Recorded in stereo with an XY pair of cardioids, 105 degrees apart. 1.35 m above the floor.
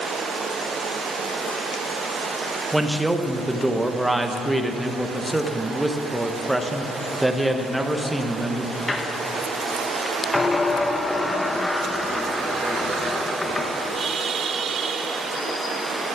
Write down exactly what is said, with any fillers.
When she opened the door, her eyes greeted him with a certain wistful expression that he had never seen in them.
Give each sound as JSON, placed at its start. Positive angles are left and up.
{"t": 2.7, "sound": "a man speaking", "azimuth_deg": -10, "distance_m": 1.1}
{"t": 8.9, "sound": "a squeak", "azimuth_deg": 20, "distance_m": 1.0}